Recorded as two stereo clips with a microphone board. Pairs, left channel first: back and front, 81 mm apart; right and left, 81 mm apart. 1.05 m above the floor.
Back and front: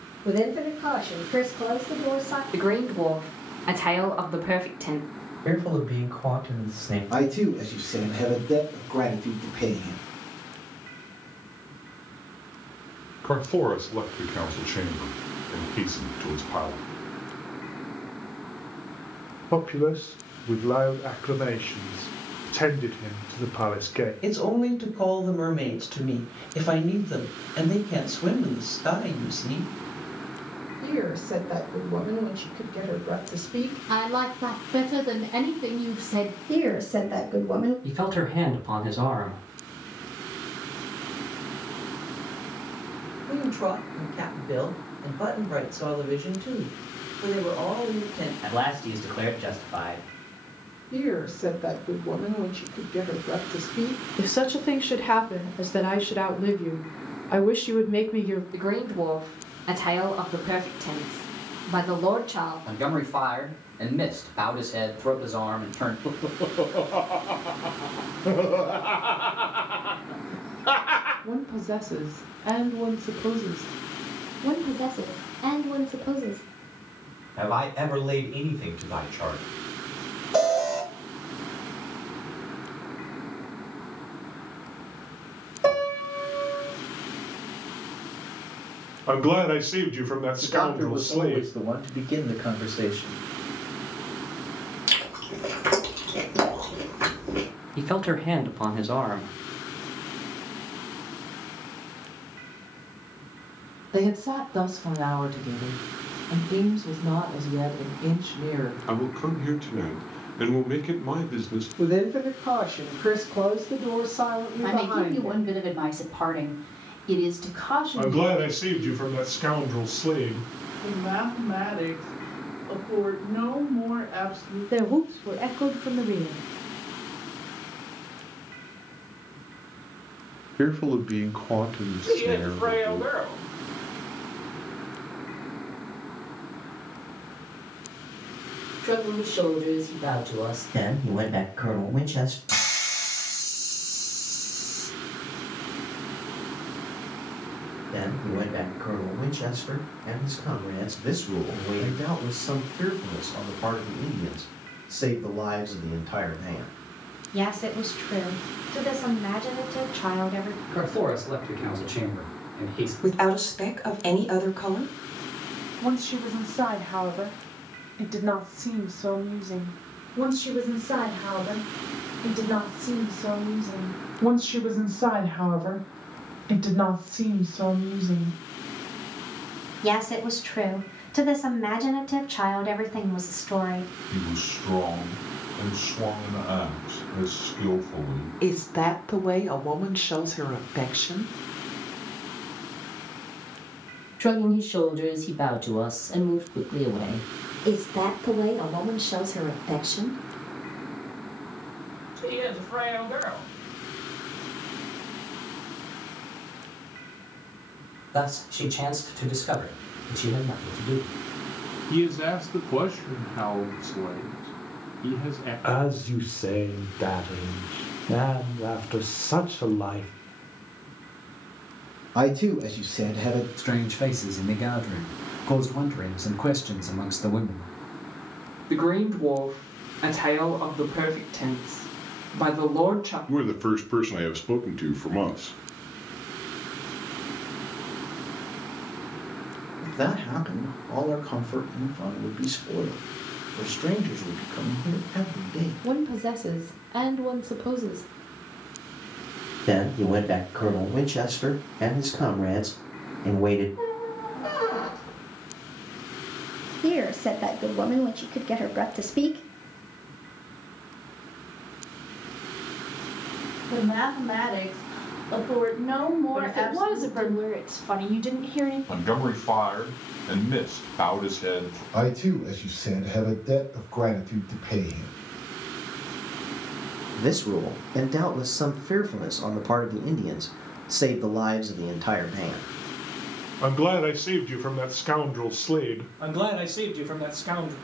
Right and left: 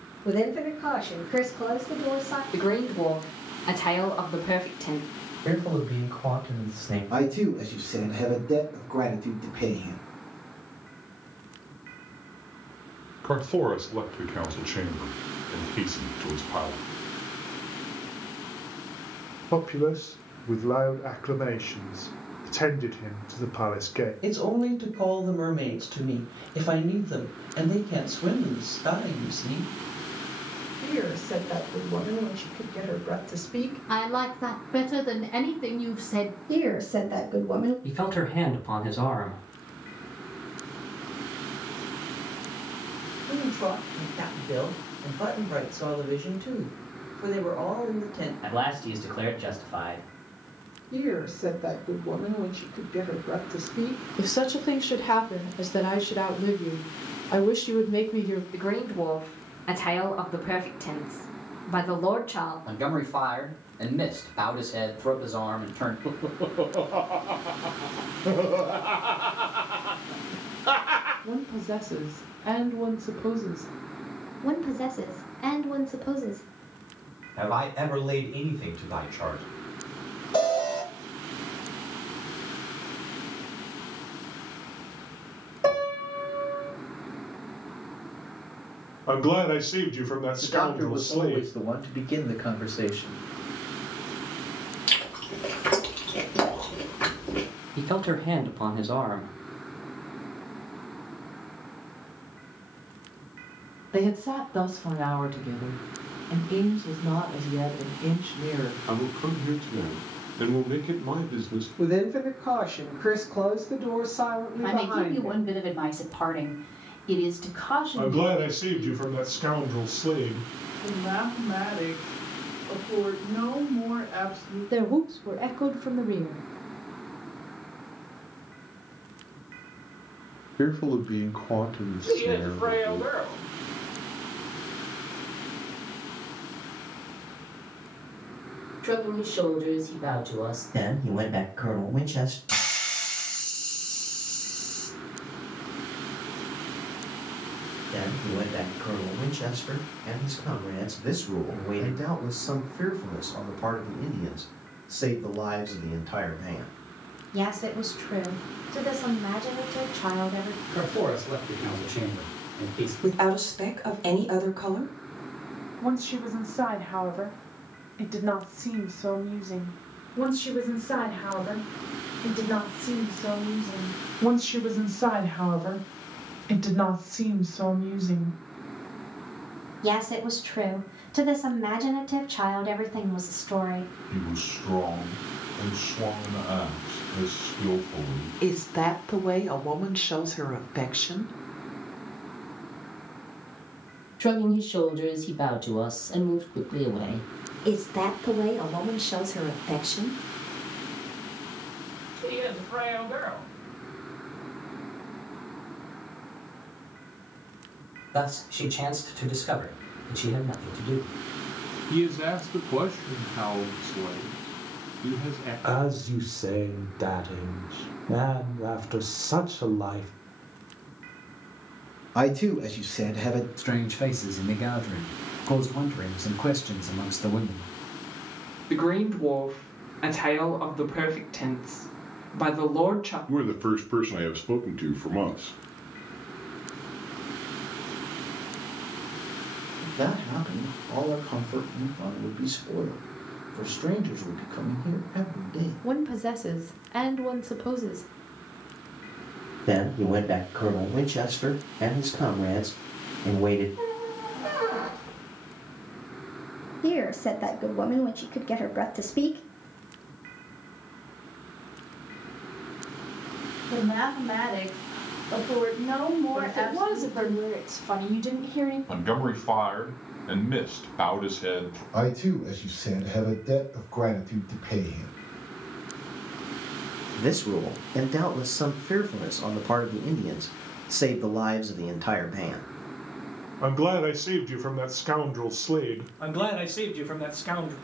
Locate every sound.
0.2 s a woman speaking: 40° right, 1.1 m; by 2.4 s 20° left, 1.3 m
2.5 s a woman speaking: 65° right, 0.8 m
5.5 s a man speaking: 45° left, 1.7 m
7.1 s a man speaking: 85° left, 0.9 m
13.2 s a man speaking: 150° left, 0.7 m
19.5 s a man speaking: 125° right, 0.5 m
24.2 s a woman speaking: 105° left, 1.3 m
30.8 s a woman speaking: 5° right, 1.4 m
33.9 s a woman speaking: 15° right, 0.7 m
36.5 s a woman speaking: 65° left, 1.5 m
37.8 s a man speaking: 25° right, 1.7 m
43.3 s a woman speaking: 50° left, 1.6 m
48.4 s a man speaking: 65° left, 1.0 m
50.9 s a woman speaking: 115° left, 1.3 m
54.2 s a woman speaking: 115° right, 0.6 m
58.5 s a woman speaking: 30° right, 0.9 m
62.6 s a man speaking: 45° left, 1.5 m
66.0 s laughter: 130° left, 0.5 m
71.2 s a woman speaking: 45° left, 1.0 m
74.4 s a woman speaking: 10° right, 0.9 m
77.4 s a man speaking: 45° left, 1.9 m
80.3 s an alarm: 80° right, 0.8 m
85.6 s a piano: 50° left, 1.8 m
89.1 s a man speaking: 70° right, 0.8 m
90.4 s a man speaking: 35° right, 1.2 m
94.9 s chewing: 35° right, 1.0 m
97.8 s a man speaking: 80° left, 0.6 m
103.9 s a woman speaking: 25° left, 1.0 m
108.9 s a man speaking: 90° left, 0.8 m
111.8 s a woman speaking: 30° left, 1.6 m
114.5 s a woman speaking: 20° right, 1.6 m
118.0 s a man speaking: 90° left, 1.5 m
120.8 s a woman speaking: 45° left, 1.7 m
124.7 s a woman speaking: 60° left, 0.5 m
130.6 s a man speaking: 85° right, 0.5 m
132.0 s a woman speaking: 105° right, 0.9 m
138.8 s a woman speaking: 50° left, 1.7 m
140.7 s a man speaking: 50° left, 2 m
142.5 s a hiss: 160° right, 0.7 m
147.9 s a man speaking: 10° left, 1.5 m
151.0 s a man speaking: 40° left, 1.7 m
157.3 s a woman speaking: 110° left, 1.0 m
160.7 s a man speaking: 70° left, 1.3 m
163.0 s a woman speaking: 105° left, 1.4 m
165.8 s a woman speaking: 40° left, 0.9 m
170.2 s a woman speaking: 30° right, 1.6 m
174.2 s a woman speaking: straight ahead, 1.2 m
179.8 s a woman speaking: 105° left, 1.4 m
184.1 s a man speaking: 50° left, 1.8 m
188.4 s a woman speaking: 145° right, 0.5 m
194.2 s a woman speaking: 115° right, 0.9 m
197.7 s a woman speaking: 10° left, 0.9 m
202.2 s a woman speaking: 50° left, 1.8 m
208.1 s a man speaking: 40° left, 1.8 m
211.9 s a man speaking: 135° left, 0.9 m
215.6 s a man speaking: 120° left, 0.6 m
222.2 s a man speaking: 5° right, 0.7 m
223.6 s a man speaking: 135° right, 0.7 m
228.7 s a woman speaking: 5° right, 1.1 m
233.3 s a man speaking: 90° left, 0.5 m
239.8 s a man speaking: 95° left, 1.0 m
245.8 s a woman speaking: 10° left, 0.6 m
249.7 s a man speaking: 85° left, 0.7 m
253.8 s a squeak: 145° left, 0.6 m
256.8 s a woman speaking: 65° right, 0.6 m
263.7 s a woman speaking: 40° left, 1.9 m
266.3 s a woman speaking: 70° left, 0.7 m
268.9 s a man speaking: 155° right, 0.7 m
271.9 s a man speaking: 45° left, 1.8 m
277.2 s a man speaking: 35° left, 0.6 m
283.6 s a man speaking: 120° left, 0.6 m
286.2 s a man speaking: 20° right, 0.9 m